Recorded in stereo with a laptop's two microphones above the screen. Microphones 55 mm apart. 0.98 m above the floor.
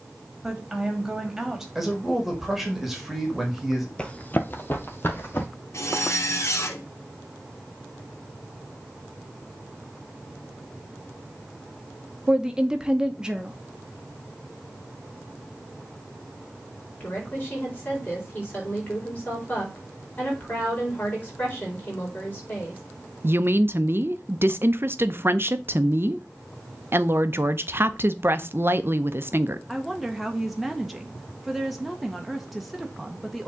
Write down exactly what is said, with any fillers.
But I am going out. As a rule, the Prussian is freed when he is... For the Independent Journal. Directly she had said this, he suddenly drew himself up, and a proud and hard expression came over his face. You mean to me? Disinterested friendship to me? And Lord George tapped his breast lightly with his finger. I wonder how he is managing, for there is nothing on earth to sit upon but the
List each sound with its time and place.
0.4 s a woman speaking: 5° right (ahead or behind), 1.7 m
1.8 s a man speaking: 5° right (ahead or behind), 1.7 m
4.0 s running footsteps: 15° left (ahead or behind), 1.0 m; by 5.5 s 40° left (ahead or behind), 2 m
5.7 s a zipper: 60° left (ahead or behind), 1.9 m
12.3 s a woman speaking: 15° right (ahead or behind), 0.9 m
17.0 s a woman speaking: 35° left (ahead or behind), 4 m
23.2 s a woman speaking: 40° right (ahead or behind), 0.6 m
29.7 s a woman speaking: centre (ahead or behind), 0.8 m